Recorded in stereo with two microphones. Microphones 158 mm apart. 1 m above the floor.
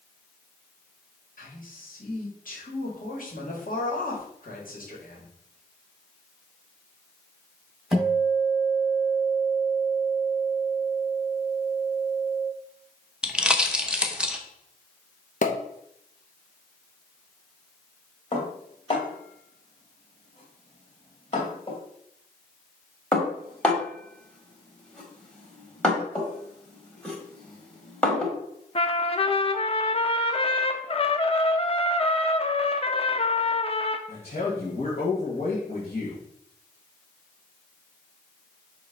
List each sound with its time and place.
1.4 s a man speaking: 60° left (ahead or behind), 2 m
7.9 s a guitar: centre (ahead or behind), 2 m
13.2 s a pop: 5° right (ahead or behind), 0.8 m
15.4 s a pop: 55° left (ahead or behind), 0.9 m
18.3 s dishes clattering: 35° left (ahead or behind), 2.5 m
23.1 s dishes clattering: 5° left (ahead or behind), 1.9 m
28.8 s a trumpet: 35° left (ahead or behind), 0.6 m
34.1 s a man speaking: 45° left (ahead or behind), 1.6 m